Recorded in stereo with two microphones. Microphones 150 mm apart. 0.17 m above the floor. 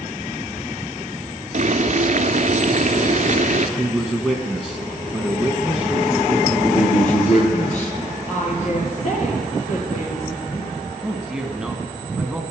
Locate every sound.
1.5 s boiling: 55° right (ahead or behind), 1.0 m
3.8 s a man speaking: centre (ahead or behind), 1.1 m
6.7 s a man speaking: 55° left (ahead or behind), 2.5 m
8.3 s a woman speaking: 55° left (ahead or behind), 4 m
11.0 s a man speaking: 5° right (ahead or behind), 1.5 m